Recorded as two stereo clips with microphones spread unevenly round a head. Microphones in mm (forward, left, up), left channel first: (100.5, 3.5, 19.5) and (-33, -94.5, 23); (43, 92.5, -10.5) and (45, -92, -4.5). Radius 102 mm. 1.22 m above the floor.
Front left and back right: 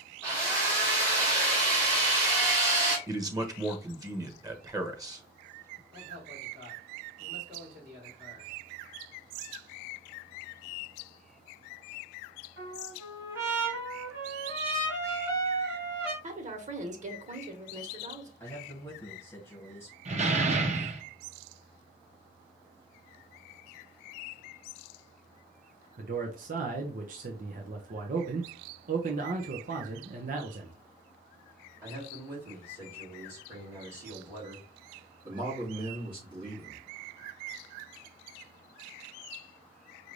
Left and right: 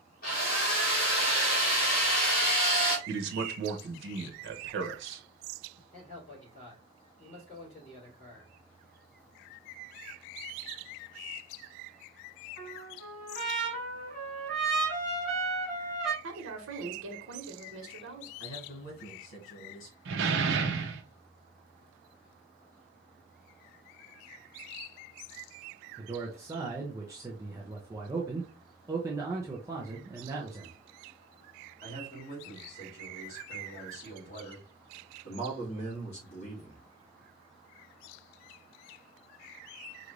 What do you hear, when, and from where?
0.2 s a drill: 140° left, 1.9 m
3.1 s a man speaking: 75° right, 0.9 m
5.9 s a man speaking: 150° left, 3 m
12.6 s a trumpet: 140° left, 3 m
16.2 s a woman speaking: 100° right, 1.3 m
18.4 s a man speaking: 115° left, 1.8 m
20.1 s a door slam: 100° right, 0.9 m
26.0 s a man speaking: 160° right, 0.7 m
31.8 s a man speaking: 140° left, 3 m
35.2 s a man speaking: 150° left, 2 m